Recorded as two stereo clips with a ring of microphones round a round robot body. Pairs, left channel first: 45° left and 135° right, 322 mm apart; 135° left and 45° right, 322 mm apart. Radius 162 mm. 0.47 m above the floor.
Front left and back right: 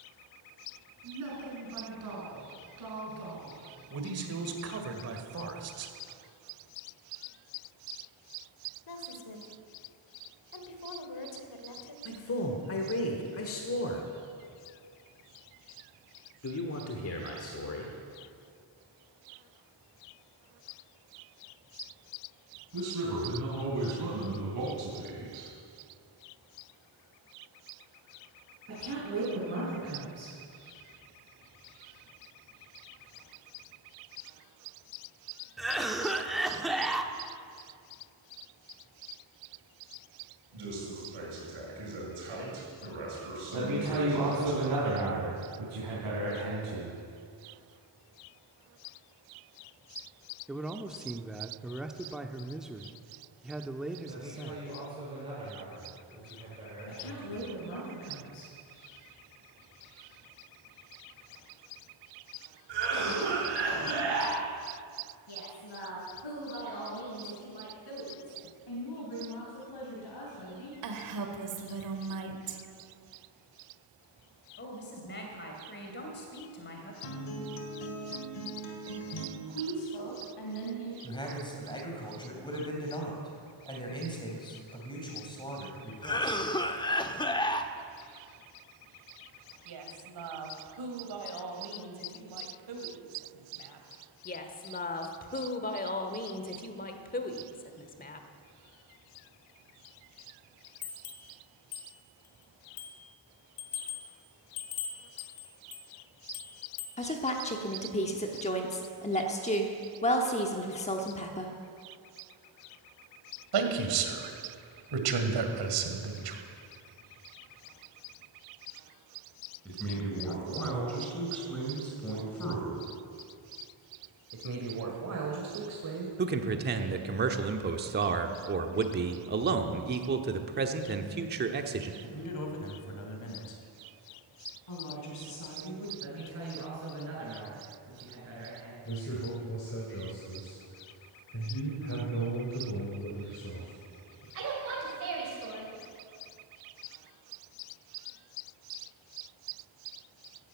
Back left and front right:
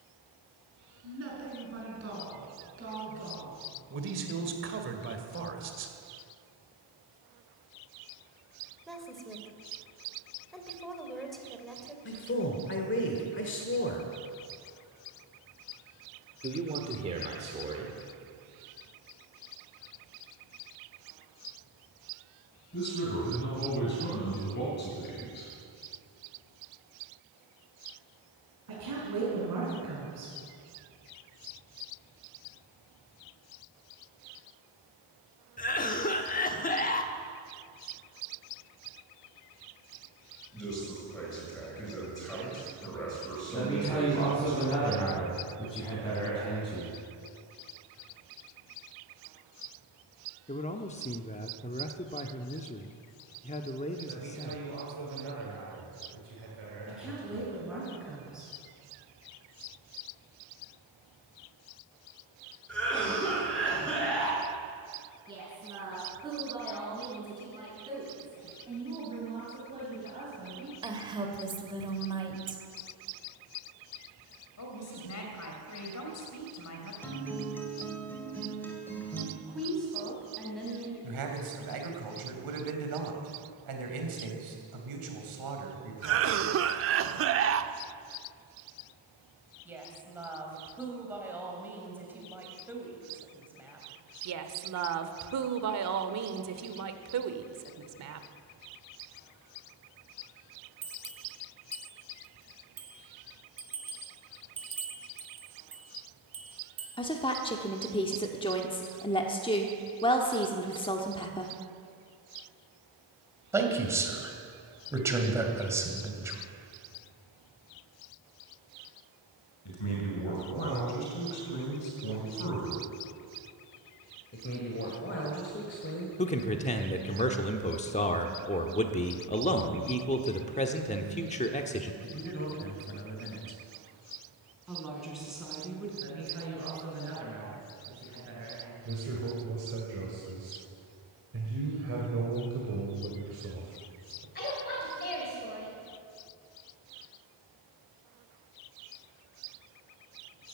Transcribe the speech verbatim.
Were these hills covered by forests? I fought, I raved, I swore. Do you want to hear my story? This river didn't always run into the vaults of Hades. I can't wait when Martha comes. Just the next attack is a tight, the rest for Let me tell you also another matter, which you had better attend to. It would almost seem that, arrested by her misery, he had delayed his ascent. I can't wait when Martha comes. Yes, love, poo by all means if you like pooey, said Miss Mapp. Cut a fat chicken into pieces at the joints and let stew, well seasoned with salt and pepper. Thank you, sir, returned that innocent individual. It may be worthwhile just to explain this point further. It may be worthwhile just to explain. Who can pretend that commercial imposts are, or would be, alone equal to the present and future exigencies? Leave it open for another minute. A larger society would let me tell you also another matter, which you had better attend. Mister Hope was said justice, and you have no one to hold but yourself. I don't want a fairy story.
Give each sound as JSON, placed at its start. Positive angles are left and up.
{"t": 1.0, "sound": "a woman speaking", "azimuth_deg": -90, "distance_m": 6.0}
{"t": 3.9, "sound": "a man speaking", "azimuth_deg": -95, "distance_m": 2.0}
{"t": 8.9, "sound": "a woman speaking", "azimuth_deg": 45, "distance_m": 2.0}
{"t": 12.1, "sound": "a man speaking", "azimuth_deg": 85, "distance_m": 1.5}
{"t": 16.4, "sound": "a man speaking", "azimuth_deg": 20, "distance_m": 1.4}
{"t": 22.7, "sound": "a man speaking", "azimuth_deg": -165, "distance_m": 3.0}
{"t": 28.7, "sound": "a woman speaking", "azimuth_deg": -75, "distance_m": 5.5}
{"t": 35.6, "sound": "a cough", "azimuth_deg": 135, "distance_m": 1.0}
{"t": 40.5, "sound": "a man speaking", "azimuth_deg": -140, "distance_m": 7.5}
{"t": 43.5, "sound": "a man speaking", "azimuth_deg": -150, "distance_m": 3.5}
{"t": 50.5, "sound": "a man speaking", "azimuth_deg": 140, "distance_m": 0.7}
{"t": 54.1, "sound": "a man speaking", "azimuth_deg": -60, "distance_m": 7.5}
{"t": 56.9, "sound": "a woman speaking", "azimuth_deg": 45, "distance_m": 6.5}
{"t": 62.7, "sound": "a cough", "azimuth_deg": -140, "distance_m": 7.0}
{"t": 65.3, "sound": "a woman speaking", "azimuth_deg": 30, "distance_m": 7.0}
{"t": 68.7, "sound": "a woman speaking", "azimuth_deg": 30, "distance_m": 3.5}
{"t": 70.8, "sound": "a woman speaking", "azimuth_deg": -120, "distance_m": 2.0}
{"t": 74.6, "sound": "a woman speaking", "azimuth_deg": 100, "distance_m": 3.0}
{"t": 77.0, "sound": "a guitar", "azimuth_deg": 50, "distance_m": 2.0}
{"t": 79.4, "sound": "a woman speaking", "azimuth_deg": 45, "distance_m": 3.0}
{"t": 81.0, "sound": "a man speaking", "azimuth_deg": -30, "distance_m": 3.0}
{"t": 86.0, "sound": "a cough", "azimuth_deg": -25, "distance_m": 0.8}
{"t": 89.7, "sound": "a woman speaking", "azimuth_deg": -130, "distance_m": 3.0}
{"t": 94.2, "sound": "a woman speaking", "azimuth_deg": -15, "distance_m": 1.2}
{"t": 100.8, "sound": "a bell", "azimuth_deg": 25, "distance_m": 1.7}
{"t": 107.0, "sound": "a woman speaking", "azimuth_deg": 85, "distance_m": 1.0}
{"t": 113.5, "sound": "a man speaking", "azimuth_deg": -125, "distance_m": 2.0}
{"t": 119.7, "sound": "a man speaking", "azimuth_deg": 130, "distance_m": 5.5}
{"t": 124.3, "sound": "a man speaking", "azimuth_deg": -170, "distance_m": 1.8}
{"t": 126.2, "sound": "a man speaking", "azimuth_deg": -170, "distance_m": 1.0}
{"t": 132.0, "sound": "a man speaking", "azimuth_deg": 75, "distance_m": 2.5}
{"t": 134.7, "sound": "a woman speaking", "azimuth_deg": 45, "distance_m": 4.5}
{"t": 136.0, "sound": "a man speaking", "azimuth_deg": -90, "distance_m": 7.0}
{"t": 138.8, "sound": "a man speaking", "azimuth_deg": 0, "distance_m": 2.5}
{"t": 144.3, "sound": "a woman speaking", "azimuth_deg": -165, "distance_m": 2.5}